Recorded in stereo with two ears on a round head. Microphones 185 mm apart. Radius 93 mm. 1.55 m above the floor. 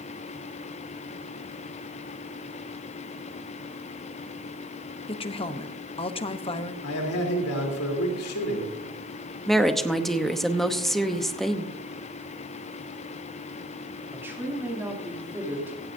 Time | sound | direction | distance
5.1 | a woman speaking | 25° left (ahead or behind) | 0.9 m
6.8 | a man speaking | 85° left | 3.5 m
9.5 | a woman speaking | centre (ahead or behind) | 0.9 m
14.1 | a woman speaking | 10° right (ahead or behind) | 3 m